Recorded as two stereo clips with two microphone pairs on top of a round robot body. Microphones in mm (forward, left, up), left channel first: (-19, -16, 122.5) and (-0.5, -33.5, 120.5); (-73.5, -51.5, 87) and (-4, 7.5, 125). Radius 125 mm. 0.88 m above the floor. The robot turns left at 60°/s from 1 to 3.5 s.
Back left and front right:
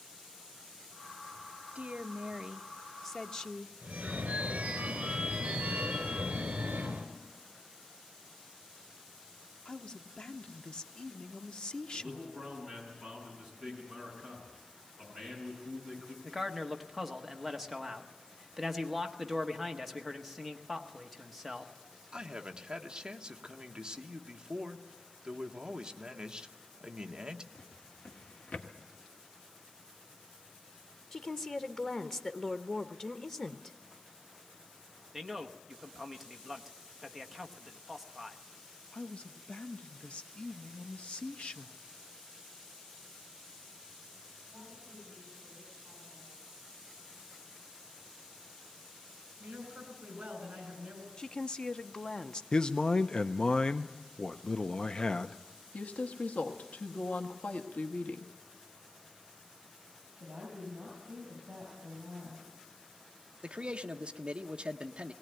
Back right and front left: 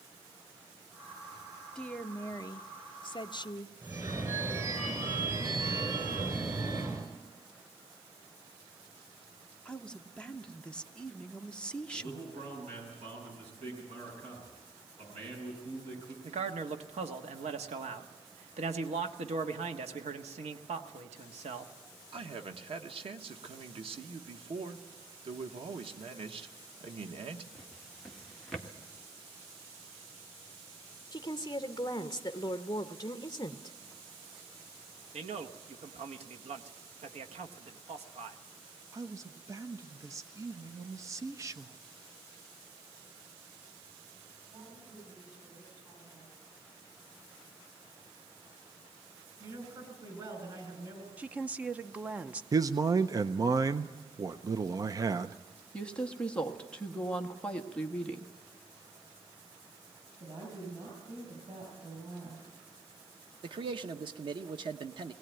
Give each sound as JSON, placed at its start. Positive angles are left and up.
{"t": 1.8, "sound": "a woman speaking", "azimuth_deg": -65, "distance_m": 0.8}
{"t": 3.8, "sound": "a phone ringing", "azimuth_deg": -15, "distance_m": 3.0}
{"t": 9.7, "sound": "a man speaking", "azimuth_deg": 170, "distance_m": 1.1}
{"t": 11.9, "sound": "a man speaking", "azimuth_deg": 55, "distance_m": 8.5}
{"t": 16.2, "sound": "a man speaking", "azimuth_deg": 50, "distance_m": 1.4}
{"t": 22.1, "sound": "a man speaking", "azimuth_deg": 10, "distance_m": 1.4}
{"t": 27.6, "sound": "a drawer", "azimuth_deg": 135, "distance_m": 1.5}
{"t": 31.1, "sound": "a woman speaking", "azimuth_deg": -165, "distance_m": 1.0}
{"t": 35.1, "sound": "a man speaking", "azimuth_deg": 45, "distance_m": 1.4}
{"t": 38.9, "sound": "a man speaking", "azimuth_deg": 105, "distance_m": 1.3}
{"t": 44.5, "sound": "a woman speaking", "azimuth_deg": 15, "distance_m": 8.0}
{"t": 49.4, "sound": "a man speaking", "azimuth_deg": -5, "distance_m": 5.0}
{"t": 51.2, "sound": "a woman speaking", "azimuth_deg": 145, "distance_m": 0.9}
{"t": 52.5, "sound": "a man speaking", "azimuth_deg": 105, "distance_m": 0.7}
{"t": 55.7, "sound": "a woman speaking", "azimuth_deg": 150, "distance_m": 1.3}
{"t": 60.2, "sound": "a woman speaking", "azimuth_deg": -10, "distance_m": 6.5}
{"t": 63.4, "sound": "a man speaking", "azimuth_deg": -5, "distance_m": 0.8}